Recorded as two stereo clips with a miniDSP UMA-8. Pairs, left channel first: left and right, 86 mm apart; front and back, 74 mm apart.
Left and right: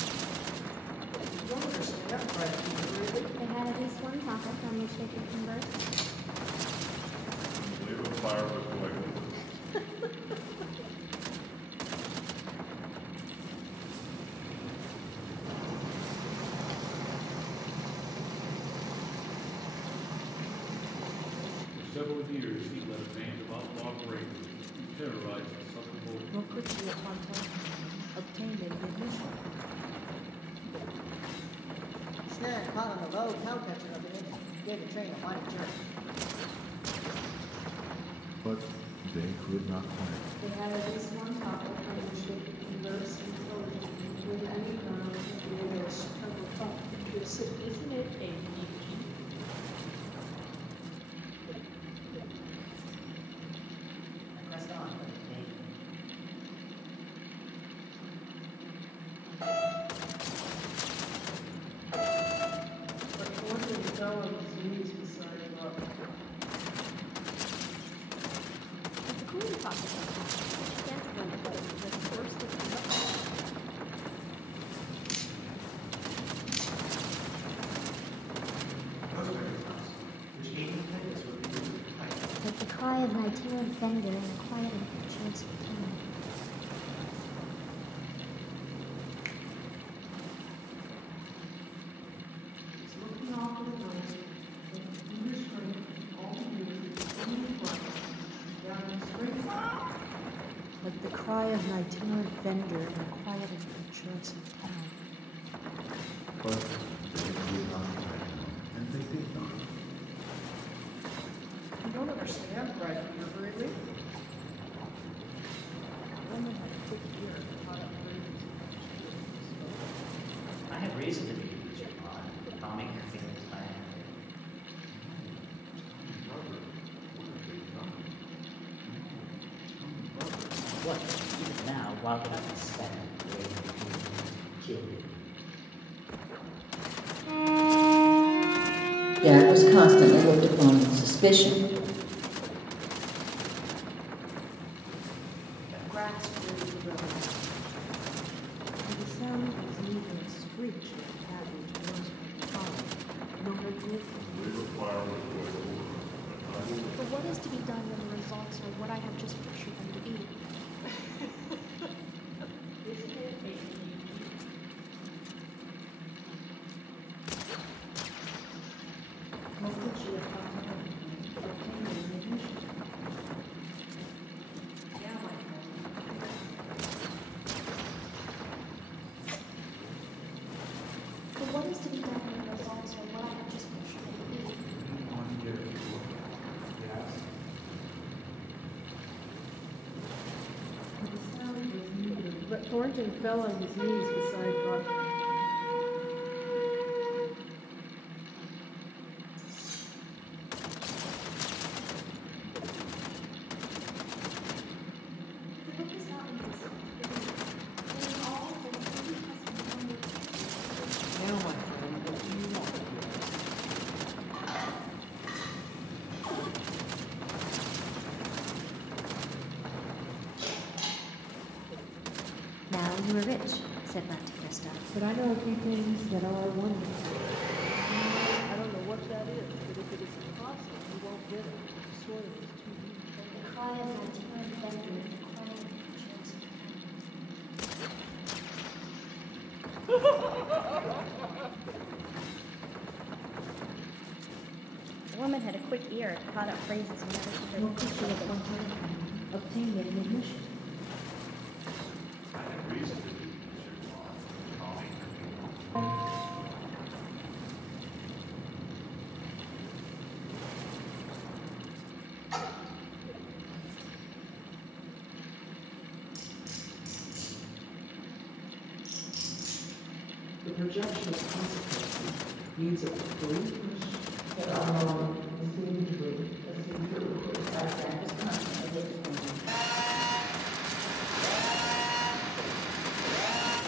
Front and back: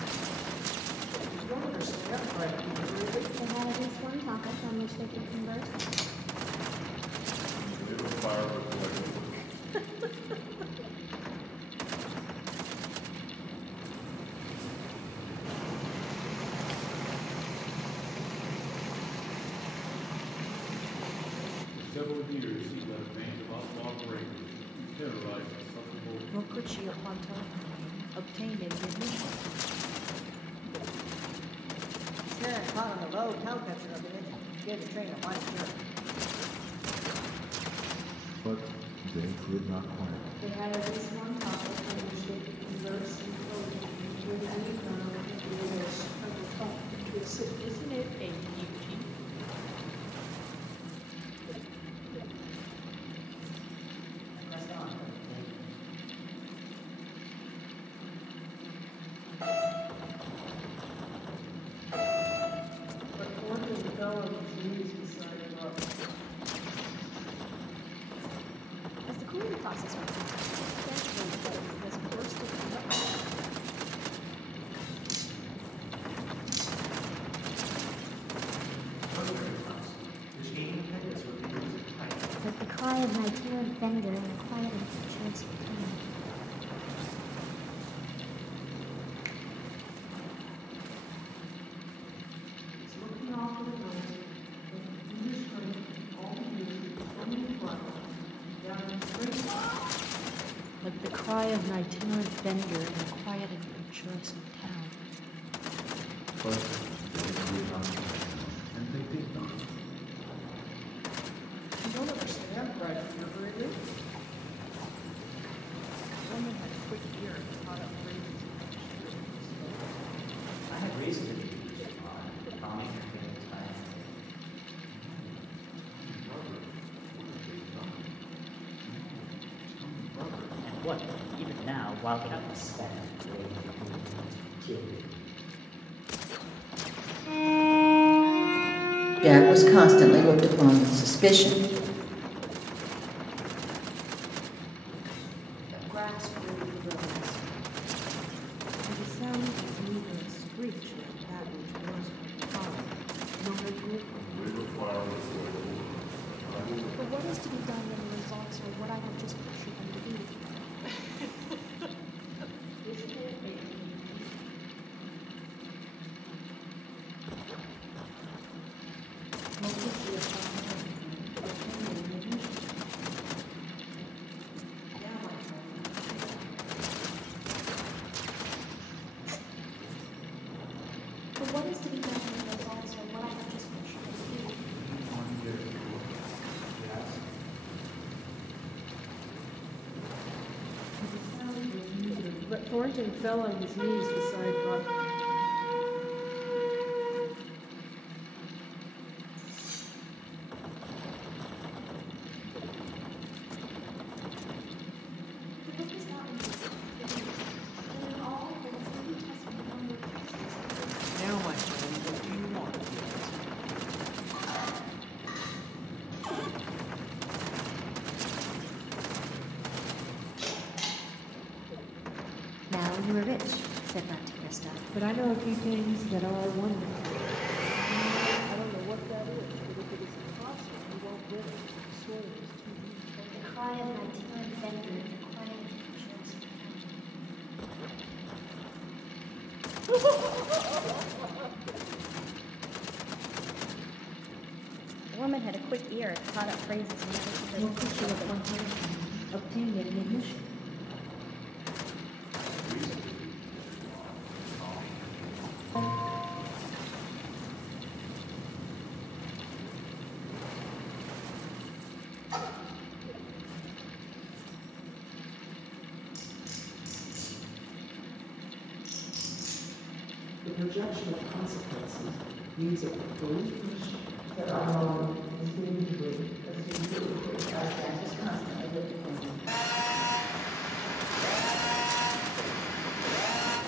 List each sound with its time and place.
1.4 s a man speaking: 145° left, 2.5 m
3.4 s a woman speaking: 150° right, 0.7 m
5.8 s a camera shutter: 90° left, 1.0 m
7.6 s a man speaking: 20° left, 2.5 m
9.3 s a giggle: 125° left, 0.7 m
15.4 s boiling: 90° right, 0.8 m
21.8 s a man speaking: 10° left, 1.9 m
26.3 s a woman speaking: 100° right, 0.8 m
32.2 s a man speaking: 130° left, 1.2 m
38.4 s a man speaking: 165° right, 0.9 m
40.4 s a woman speaking: 135° right, 4 m
45.2 s a woman speaking: 140° left, 2.5 m
47.6 s a woman speaking: 80° left, 1.7 m
54.4 s a man speaking: 5° right, 6 m
59.4 s a doorbell: 135° right, 6 m
63.1 s a woman speaking: 45° left, 4.5 m
69.1 s a woman speaking: 160° left, 0.9 m
72.9 s breaking glass: 65° right, 5 m
75.0 s dripping: 170° left, 0.7 m
79.1 s a man speaking: 50° right, 7 m
82.4 s a woman speaking: 135° left, 0.6 m
89.2 s a finger snap: 145° right, 0.7 m
92.8 s a woman speaking: 45° right, 4.5 m
99.5 s a cat meowing: 5° right, 0.8 m
100.8 s a woman speaking: 110° right, 0.7 m
106.4 s a man speaking: 40° left, 2 m
111.8 s a man speaking: 30° right, 1.9 m
116.2 s a woman speaking: 80° left, 1.0 m
120.7 s a man speaking: straight ahead, 5 m
124.9 s a man speaking: 165° left, 3 m
128.8 s a man speaking: 60° right, 1.8 m
130.6 s a man speaking: 70° left, 1.2 m
132.5 s a man speaking: 155° left, 4 m
137.2 s a violin: 65° right, 6 m
139.2 s a woman speaking: 90° right, 1.8 m
145.7 s a woman speaking: 165° right, 2 m
148.9 s a woman speaking: 130° left, 1.0 m
154.1 s a man speaking: 30° right, 6.5 m
157.0 s a woman speaking: 170° left, 0.8 m
160.8 s a giggle: 90° left, 0.9 m
162.8 s a woman speaking: 30° left, 4.5 m
169.6 s a woman speaking: 135° left, 1.9 m
175.0 s a woman speaking: 20° right, 5 m
179.3 s tearing paper: 155° left, 0.6 m
181.4 s a woman speaking: 125° right, 2 m
184.8 s a man speaking: 140° right, 4 m
191.0 s a woman speaking: 110° left, 3.5 m
192.5 s a woman speaking: 75° left, 0.7 m
193.8 s a flute: 100° left, 0.7 m
199.4 s cutlery clinking: 120° right, 6 m
205.6 s a woman speaking: 150° right, 3 m
211.2 s a woman speaking: 95° left, 1.1 m
214.3 s dishes clattering: 10° right, 2.5 m
216.2 s a cupboard door: 100° left, 1.0 m
220.4 s a camera shutter: 85° right, 4 m
222.7 s a woman speaking: 140° left, 0.9 m
224.9 s a woman speaking: 85° right, 0.7 m
226.9 s a blender: 85° right, 1.7 m
228.5 s a woman speaking: 165° left, 1.0 m
233.2 s a woman speaking: 115° right, 2.5 m
239.9 s laughter: 170° right, 0.5 m
245.1 s a woman speaking: 140° right, 0.6 m
247.6 s a woman speaking: 65° left, 1.1 m
252.3 s a man speaking: 20° right, 5 m
255.8 s a bell: 30° right, 1.1 m
262.3 s a splash: straight behind, 2.5 m
266.1 s cutlery clinking: 45° right, 5 m
270.4 s a man speaking: 160° left, 2.5 m
273.6 s a woman speaking: 75° right, 5.5 m
277.7 s a woman speaking: 95° right, 5.5 m
279.5 s a phone buzzing: 45° right, 1.9 m